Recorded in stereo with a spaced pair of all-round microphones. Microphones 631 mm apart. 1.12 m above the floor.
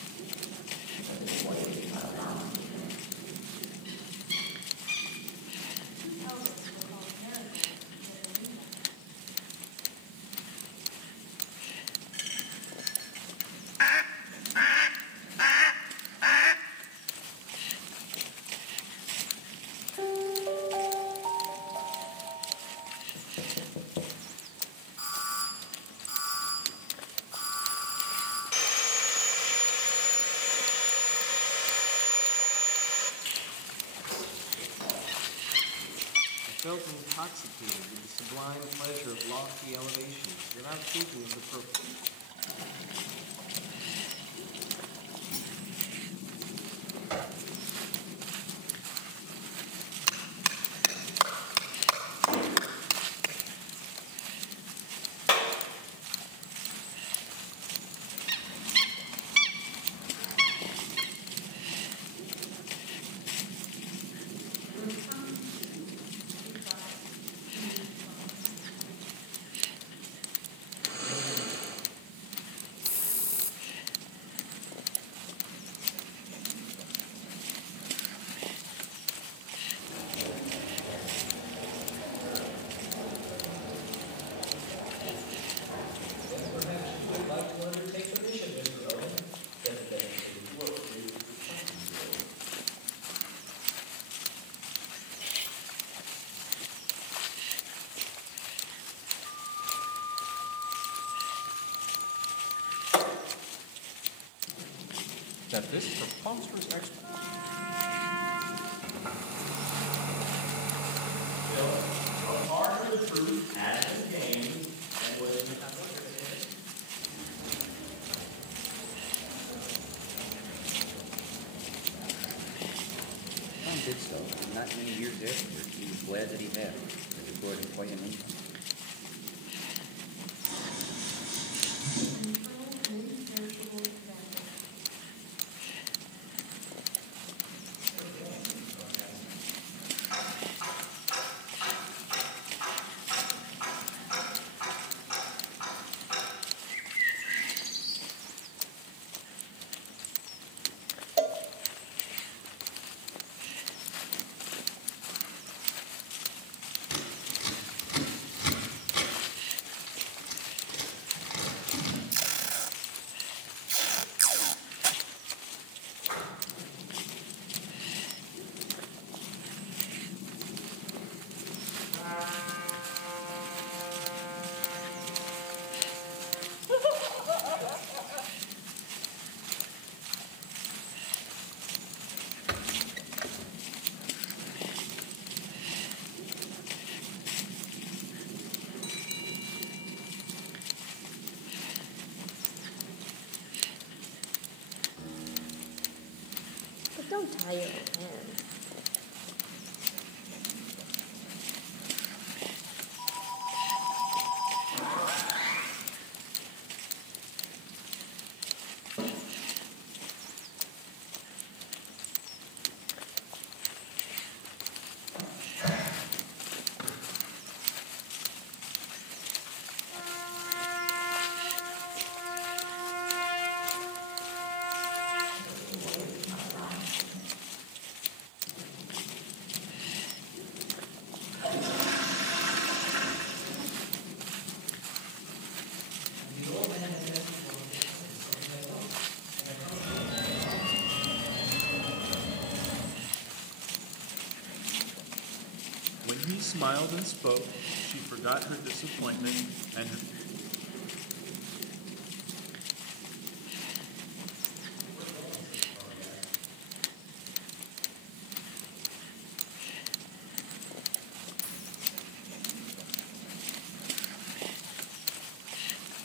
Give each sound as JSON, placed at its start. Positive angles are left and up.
{"t": 1.0, "sound": "a woman speaking", "side_deg": 30, "distance_m": 1.8}
{"t": 3.8, "sound": "a bird", "side_deg": 85, "distance_m": 8.5}
{"t": 5.8, "sound": "a woman speaking", "side_deg": 35, "distance_m": 2.5}
{"t": 12.1, "sound": "a clink", "side_deg": 50, "distance_m": 1.4}
{"t": 13.8, "sound": "a scream", "side_deg": 45, "distance_m": 0.6}
{"t": 20.0, "sound": "a piano", "side_deg": -10, "distance_m": 0.5}
{"t": 23.1, "sound": "knocking", "side_deg": 85, "distance_m": 0.8}
{"t": 25.0, "sound": "a doorbell", "side_deg": 60, "distance_m": 4.5}
{"t": 28.5, "sound": "sawing", "side_deg": 65, "distance_m": 1.0}
{"t": 33.2, "sound": "chewing", "side_deg": 75, "distance_m": 6.5}
{"t": 35.1, "sound": "a bird", "side_deg": 65, "distance_m": 1.1}
{"t": 36.5, "sound": "a man speaking", "side_deg": -30, "distance_m": 1.1}
{"t": 41.7, "sound": "a toilet flushing", "side_deg": -40, "distance_m": 0.7}
{"t": 45.3, "sound": "a clunk", "side_deg": 45, "distance_m": 0.9}
{"t": 47.1, "sound": "a gunshot", "side_deg": -60, "distance_m": 0.5}
{"t": 50.1, "sound": "a clap", "side_deg": -35, "distance_m": 0.8}
{"t": 52.3, "sound": "hammering", "side_deg": 10, "distance_m": 2.0}
{"t": 55.3, "sound": "a clap", "side_deg": 70, "distance_m": 1.6}
{"t": 58.3, "sound": "a bird", "side_deg": -30, "distance_m": 0.6}
{"t": 64.7, "sound": "a woman speaking", "side_deg": 65, "distance_m": 6.5}
{"t": 70.8, "sound": "snoring", "side_deg": -15, "distance_m": 0.9}
{"t": 72.8, "sound": "a hiss", "side_deg": 30, "distance_m": 0.6}
{"t": 79.8, "sound": "footsteps", "side_deg": 70, "distance_m": 9.0}
{"t": 86.3, "sound": "a man speaking", "side_deg": 60, "distance_m": 3.5}
{"t": 90.5, "sound": "a man speaking", "side_deg": 75, "distance_m": 6.0}
{"t": 95.1, "sound": "cutlery clinking", "side_deg": -5, "distance_m": 0.6}
{"t": 99.2, "sound": "a flute", "side_deg": 40, "distance_m": 2.5}
{"t": 102.9, "sound": "a thud", "side_deg": 50, "distance_m": 1.3}
{"t": 105.5, "sound": "a man speaking", "side_deg": 55, "distance_m": 0.7}
{"t": 107.0, "sound": "a trumpet", "side_deg": 50, "distance_m": 9.0}
{"t": 108.8, "sound": "a hair dryer", "side_deg": -30, "distance_m": 1.0}
{"t": 111.5, "sound": "a man speaking", "side_deg": 75, "distance_m": 6.5}
{"t": 115.6, "sound": "a man speaking", "side_deg": 80, "distance_m": 3.0}
{"t": 117.0, "sound": "footsteps", "side_deg": 15, "distance_m": 4.0}
{"t": 123.6, "sound": "a man speaking", "side_deg": 15, "distance_m": 1.0}
{"t": 130.4, "sound": "scissors", "side_deg": 35, "distance_m": 7.5}
{"t": 132.1, "sound": "a woman speaking", "side_deg": 60, "distance_m": 3.5}
{"t": 137.9, "sound": "a man speaking", "side_deg": 55, "distance_m": 6.5}
{"t": 140.1, "sound": "ticking", "side_deg": 60, "distance_m": 8.0}
{"t": 146.7, "sound": "a bird", "side_deg": 35, "distance_m": 1.5}
{"t": 151.2, "sound": "a cowbell", "side_deg": -10, "distance_m": 0.8}
{"t": 156.9, "sound": "scissors", "side_deg": 30, "distance_m": 1.7}
{"t": 162.1, "sound": "tape being pulled", "side_deg": -55, "distance_m": 0.5}
{"t": 166.0, "sound": "a splash", "side_deg": 85, "distance_m": 8.0}
{"t": 171.9, "sound": "a trumpet", "side_deg": 50, "distance_m": 5.0}
{"t": 176.7, "sound": "laughter", "side_deg": 50, "distance_m": 0.6}
{"t": 182.5, "sound": "a squeak", "side_deg": -20, "distance_m": 0.6}
{"t": 188.8, "sound": "a bell", "side_deg": 20, "distance_m": 1.9}
{"t": 195.0, "sound": "a guitar", "side_deg": 25, "distance_m": 5.5}
{"t": 197.0, "sound": "a woman speaking", "side_deg": 5, "distance_m": 0.9}
{"t": 203.0, "sound": "a phone ringing", "side_deg": 55, "distance_m": 2.5}
{"t": 204.7, "sound": "a zipper", "side_deg": 10, "distance_m": 1.4}
{"t": 209.0, "sound": "a snare drum", "side_deg": 15, "distance_m": 6.0}
{"t": 215.1, "sound": "a cupboard door", "side_deg": 65, "distance_m": 7.5}
{"t": 216.8, "sound": "a drawer", "side_deg": 60, "distance_m": 3.5}
{"t": 219.9, "sound": "a trumpet", "side_deg": 75, "distance_m": 9.5}
{"t": 225.3, "sound": "a woman speaking", "side_deg": 50, "distance_m": 5.5}
{"t": 231.3, "sound": "a toilet flushing", "side_deg": -25, "distance_m": 1.8}
{"t": 236.2, "sound": "a man speaking", "side_deg": 55, "distance_m": 8.5}
{"t": 239.6, "sound": "a phone ringing", "side_deg": 55, "distance_m": 0.9}
{"t": 246.0, "sound": "a man speaking", "side_deg": -25, "distance_m": 0.7}
{"t": 249.0, "sound": "a ringtone", "side_deg": 85, "distance_m": 2.5}
{"t": 254.9, "sound": "a man speaking", "side_deg": 65, "distance_m": 6.0}
{"t": 261.4, "sound": "a dropped coin", "side_deg": 60, "distance_m": 7.0}